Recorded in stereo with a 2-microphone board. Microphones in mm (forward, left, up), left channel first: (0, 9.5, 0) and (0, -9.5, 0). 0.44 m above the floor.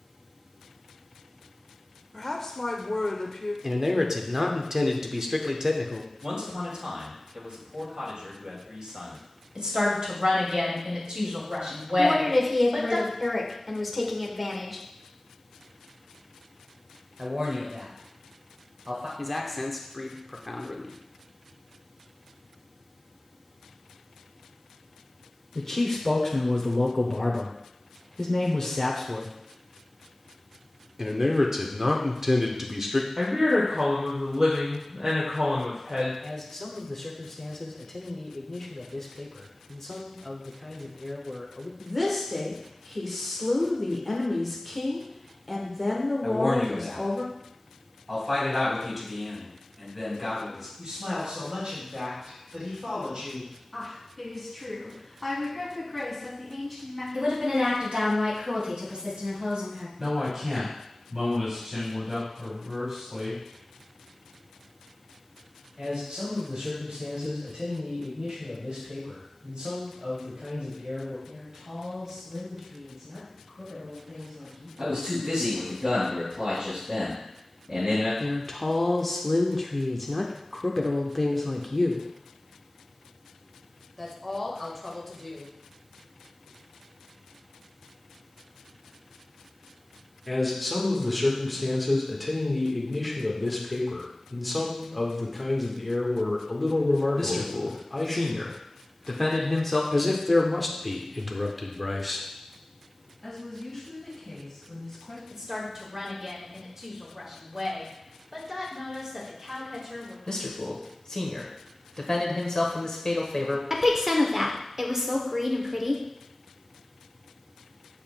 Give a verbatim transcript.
Perhaps my word appeared in a narrative not intended to be strictly technical. Once upon a time, there was a poor cottager who had three sons. It started to run again in its usual rushing way. I wondered if he had heard of Eric and was taking advantage. I warn you of that. Alpha. His accents breathed profound relief. The chief spokesman was the local barber. His name was Sapsworth. In a narrative not intended to be strict. I reared a column of the living and a column of head. As some of the circumstances attending the ignition of this paper, and some of the kind of air were open. This day he slew the enemy's king, and then the I war was over. I'll fight it out with you to the end, and then God will. You smiled so much, in fact, that he followed you. Ah, it is true. I regret the grace of the ancient method. It would have been an act of downright cruelty to persist in opposing her. No, I can't. Mona's chin went up perversely. As some of the circumstances attending the ignition of this paper, and some of the kinds of air were air tall, slim trees, not crocodile things like you. I was too busy with the gun to reply just then. And then uh, they're tall, slim trees, not crooked old things like you. That's all I'll trouble to do. As some of the circumstances attending the ignition of this paper, and some of the kinds of air were a little remarkable. Mister Fool, I Senior defended himself. As if there must be, interrupted Bryce. As was usually the case when this question started to run again in its usual rushing way, but Dot noticed that the cowcatcher would... Mister Fool, Senior defended himself from this fatal favor. I picked some of that. It was so green and pretty.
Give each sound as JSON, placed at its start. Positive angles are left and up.
{"t": 2.1, "sound": "a woman speaking", "side_deg": 25, "distance_m": 1.1}
{"t": 3.6, "sound": "a man speaking", "side_deg": -25, "distance_m": 0.8}
{"t": 6.2, "sound": "a man speaking", "side_deg": -60, "distance_m": 2.5}
{"t": 9.6, "sound": "a woman speaking", "side_deg": -55, "distance_m": 2.5}
{"t": 12.0, "sound": "a woman speaking", "side_deg": -5, "distance_m": 1.3}
{"t": 17.2, "sound": "a man speaking", "side_deg": -55, "distance_m": 1.3}
{"t": 19.2, "sound": "a man speaking", "side_deg": 5, "distance_m": 0.9}
{"t": 25.6, "sound": "a man speaking", "side_deg": 35, "distance_m": 1.0}
{"t": 31.0, "sound": "a man speaking", "side_deg": -20, "distance_m": 0.9}
{"t": 33.2, "sound": "a woman speaking", "side_deg": -45, "distance_m": 1.3}
{"t": 36.2, "sound": "a man speaking", "side_deg": 30, "distance_m": 1.3}
{"t": 41.8, "sound": "a woman speaking", "side_deg": -5, "distance_m": 1.2}
{"t": 46.2, "sound": "a man speaking", "side_deg": -5, "distance_m": 3.5}
{"t": 50.8, "sound": "a man speaking", "side_deg": -55, "distance_m": 2.5}
{"t": 53.7, "sound": "a woman speaking", "side_deg": -5, "distance_m": 3.5}
{"t": 57.1, "sound": "a woman speaking", "side_deg": -70, "distance_m": 3.0}
{"t": 60.0, "sound": "a man speaking", "side_deg": -20, "distance_m": 3.0}
{"t": 65.8, "sound": "a man speaking", "side_deg": -65, "distance_m": 3.0}
{"t": 71.3, "sound": "a woman speaking", "side_deg": -45, "distance_m": 2.5}
{"t": 74.8, "sound": "a man speaking", "side_deg": -55, "distance_m": 3.0}
{"t": 78.2, "sound": "a woman speaking", "side_deg": 15, "distance_m": 0.7}
{"t": 84.0, "sound": "a woman speaking", "side_deg": 5, "distance_m": 1.8}
{"t": 90.3, "sound": "a man speaking", "side_deg": 0, "distance_m": 1.4}
{"t": 97.2, "sound": "a man speaking", "side_deg": 20, "distance_m": 1.0}
{"t": 99.9, "sound": "a man speaking", "side_deg": 5, "distance_m": 1.1}
{"t": 103.2, "sound": "a woman speaking", "side_deg": 20, "distance_m": 3.0}
{"t": 105.3, "sound": "a woman speaking", "side_deg": -30, "distance_m": 1.8}
{"t": 110.3, "sound": "a man speaking", "side_deg": 40, "distance_m": 1.5}
{"t": 113.7, "sound": "a woman speaking", "side_deg": -25, "distance_m": 1.0}